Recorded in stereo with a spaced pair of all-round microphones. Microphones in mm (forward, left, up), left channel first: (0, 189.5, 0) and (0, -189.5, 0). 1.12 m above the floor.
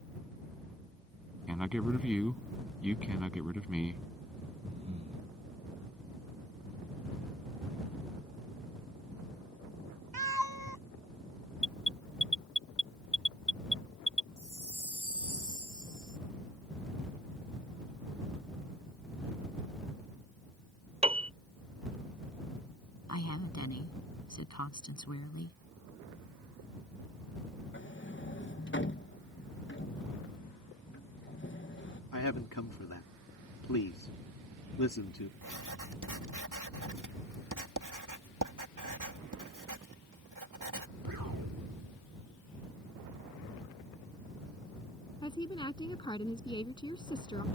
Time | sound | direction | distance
1.5 | a man speaking | 5° right (ahead or behind) | ?
4.6 | breathing | 15° right (ahead or behind) | ?
10.1 | a cat meowing | 60° right (ahead or behind) | ?
11.6 | an alarm | centre (ahead or behind) | ?
14.4 | a chime | 75° left (ahead or behind) | ?
21.0 | a piano | 15° right (ahead or behind) | ?
23.1 | a woman speaking | 40° left (ahead or behind) | ?
27.7 | a sliding door | 30° left (ahead or behind) | ?
32.1 | a man speaking | 55° left (ahead or behind) | ?
35.4 | writing | 50° right (ahead or behind) | ?
41.0 | an explosion | 55° right (ahead or behind) | ?
45.2 | a woman speaking | 10° left (ahead or behind) | ?